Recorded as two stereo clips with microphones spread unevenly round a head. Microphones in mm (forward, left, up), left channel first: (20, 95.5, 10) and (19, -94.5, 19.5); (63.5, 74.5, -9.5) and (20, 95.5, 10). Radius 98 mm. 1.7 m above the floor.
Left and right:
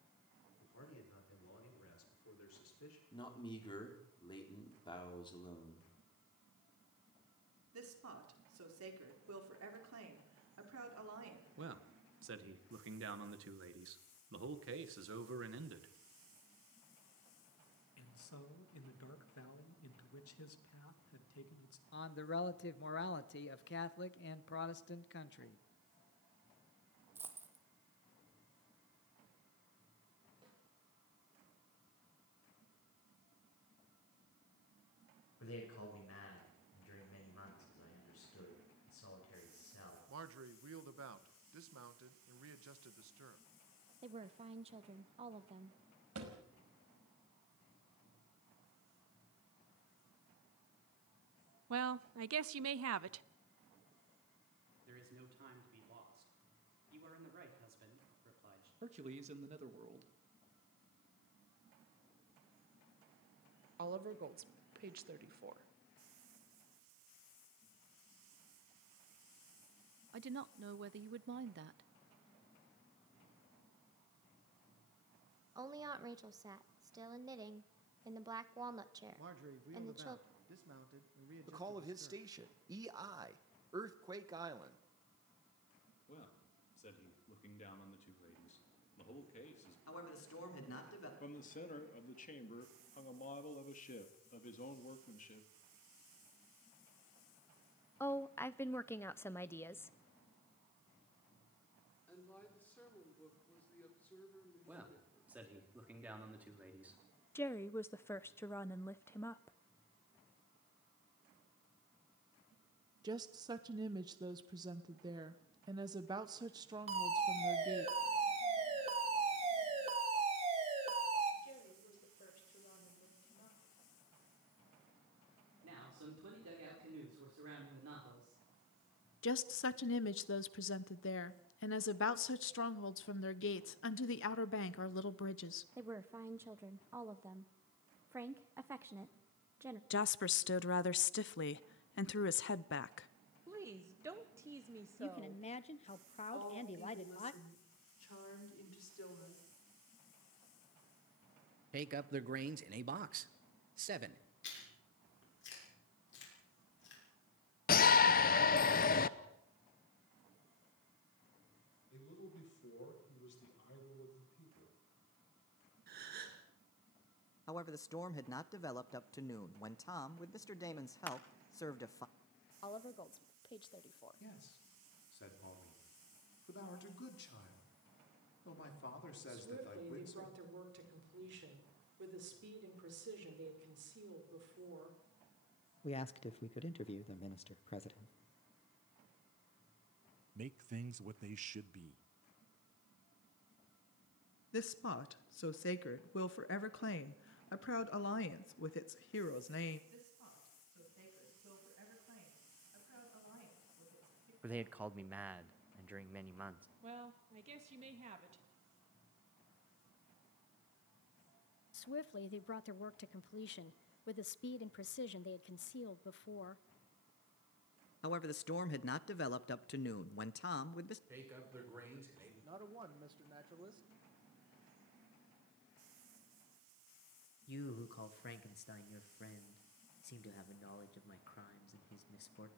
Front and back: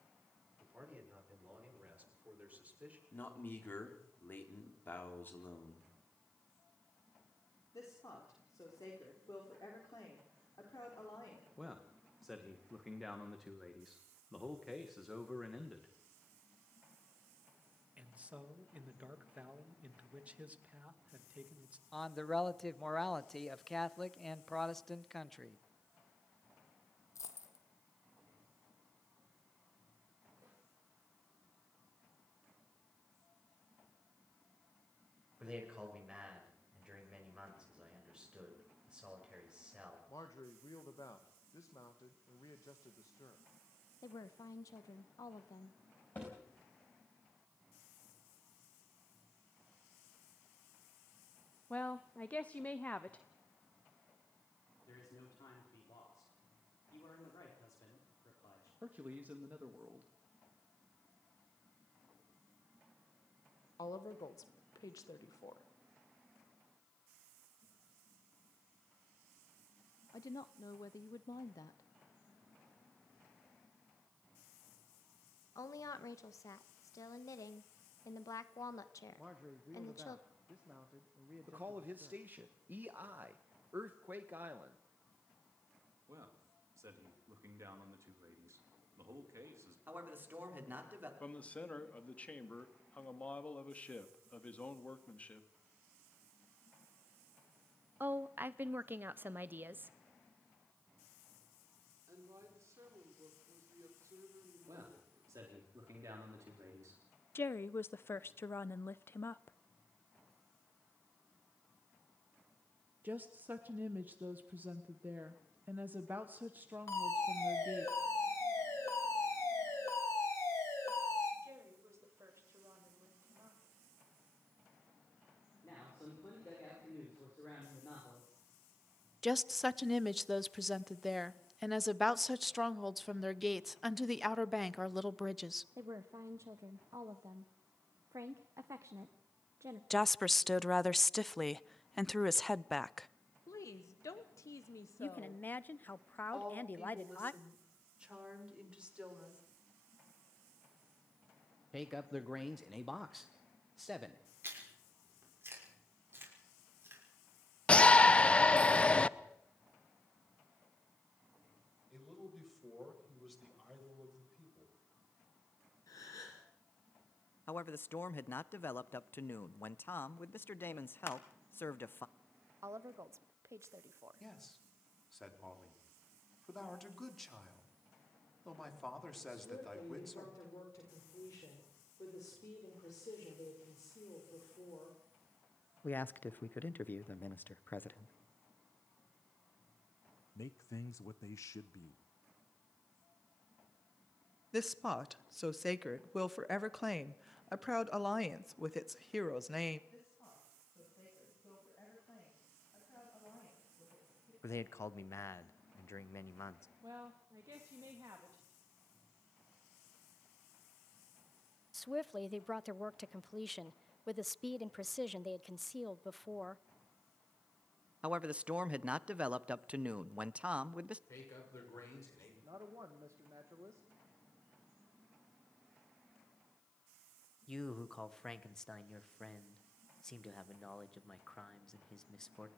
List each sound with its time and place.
0.6 s a man speaking: 95° left, 7.5 m
3.1 s a man speaking: 25° left, 4 m
7.7 s a woman speaking: 90° right, 4.5 m
11.6 s a man speaking: 120° right, 1.9 m
18.0 s a man speaking: 95° left, 2.5 m
21.9 s a man speaking: 70° left, 1.1 m
27.1 s a dropped coin: 20° right, 2.5 m
30.4 s a snare drum: 155° right, 7 m
35.4 s a man speaking: 85° left, 6.5 m
40.1 s a man speaking: 85° right, 1.8 m
44.0 s a woman speaking: 35° right, 1.1 m
46.1 s a thud: 110° right, 5 m
51.7 s a woman speaking: 110° right, 0.7 m
54.9 s a man speaking: 55° right, 4.5 m
58.8 s a man speaking: 145° right, 1.7 m
63.8 s a woman speaking: 50° right, 1.2 m
70.1 s a woman speaking: 65° right, 0.7 m
75.5 s a woman speaking: 25° right, 1.3 m
79.2 s a man speaking: 120° right, 1.2 m
81.5 s a man speaking: 160° right, 1.2 m
86.1 s a man speaking: 145° left, 3.5 m
89.9 s a man speaking: 110° left, 6 m
91.2 s a man speaking: 40° left, 2.5 m
98.0 s a woman speaking: 170° left, 0.7 m
102.1 s a woman speaking: 170° left, 4.5 m
104.7 s a man speaking: 170° right, 4 m
107.3 s a woman speaking: 15° left, 0.7 m
113.0 s a woman speaking: 155° right, 0.9 m
116.9 s a fire alarm: 35° right, 4.5 m
121.4 s a woman speaking: 140° left, 7 m
125.6 s a man speaking: 105° right, 5 m
129.2 s a woman speaking: 75° left, 1.0 m
135.8 s a woman speaking: 165° right, 1.2 m
139.9 s a woman speaking: 70° left, 0.7 m
143.5 s a woman speaking: 15° right, 1.2 m
145.0 s a woman speaking: 35° left, 0.9 m
146.3 s a woman speaking: 85° left, 7 m
151.7 s a man speaking: 130° right, 0.8 m
154.4 s chewing: 120° left, 6.5 m
157.7 s a shout: 50° left, 0.9 m
161.9 s a man speaking: 65° left, 7.5 m
165.9 s a gasp: 60° right, 3.5 m
167.5 s a man speaking: 25° left, 0.8 m
171.1 s crushing: 10° left, 2.0 m
172.6 s a woman speaking: 160° left, 0.8 m
174.2 s a man speaking: 60° left, 4 m
179.3 s a woman speaking: 65° right, 6 m
185.8 s a man speaking: 30° left, 1.0 m
190.3 s a man speaking: 60° right, 0.6 m
194.5 s a woman speaking: 80° left, 1.0 m
199.9 s a woman speaking: 105° right, 10 m
204.4 s a man speaking: 10° right, 0.8 m
206.8 s a woman speaking: 150° right, 2.5 m
211.7 s a woman speaking: 65° left, 0.6 m
218.0 s a man speaking: 115° left, 0.8 m
221.1 s a man speaking: 15° right, 7.5 m
222.4 s a man speaking: 155° right, 1.8 m
227.5 s a man speaking: 55° left, 1.5 m